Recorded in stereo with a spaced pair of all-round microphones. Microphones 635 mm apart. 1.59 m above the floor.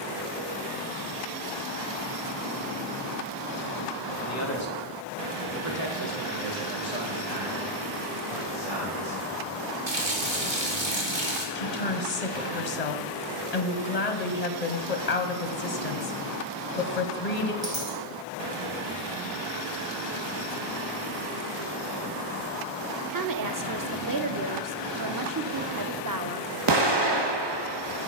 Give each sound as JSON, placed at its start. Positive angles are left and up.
{"t": 4.2, "sound": "a man speaking", "side_deg": 30, "distance_m": 1.3}
{"t": 9.9, "sound": "a running tap", "side_deg": -45, "distance_m": 1.5}
{"t": 11.6, "sound": "a woman speaking", "side_deg": 80, "distance_m": 1.1}
{"t": 17.6, "sound": "a dropped coin", "side_deg": -45, "distance_m": 3.0}
{"t": 23.0, "sound": "a woman speaking", "side_deg": -35, "distance_m": 0.6}
{"t": 26.7, "sound": "an explosion", "side_deg": -40, "distance_m": 1.0}